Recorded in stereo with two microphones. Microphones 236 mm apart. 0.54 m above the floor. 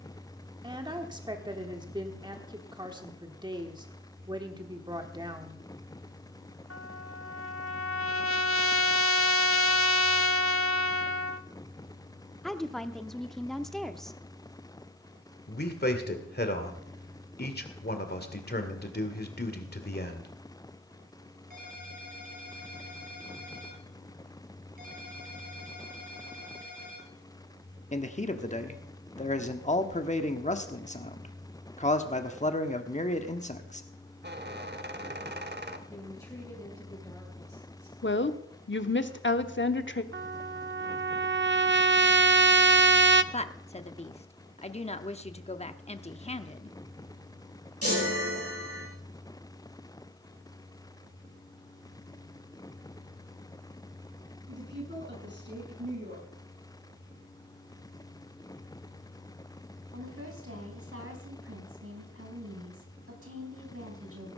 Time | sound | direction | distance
0.6 | a woman speaking | 20° right (ahead or behind) | 1.3 m
6.7 | a trumpet | 65° left (ahead or behind) | 0.9 m
12.4 | a woman speaking | centre (ahead or behind) | 0.7 m
15.5 | a man speaking | 45° left (ahead or behind) | 2.0 m
21.5 | a ringtone | 40° right (ahead or behind) | 7 m
27.9 | a man speaking | 30° left (ahead or behind) | 1.1 m
34.2 | a squeak | 45° right (ahead or behind) | 1.0 m
35.9 | a woman speaking | 15° left (ahead or behind) | 4 m
38.0 | a woman speaking | 50° left (ahead or behind) | 1.0 m
40.1 | a trumpet | 50° right (ahead or behind) | 0.6 m
43.3 | a woman speaking | 25° left (ahead or behind) | 0.7 m
47.8 | a chime | 80° right | 8 m
54.5 | a woman speaking | 50° right (ahead or behind) | 6 m
59.9 | a woman speaking | 70° right (ahead or behind) | 3.5 m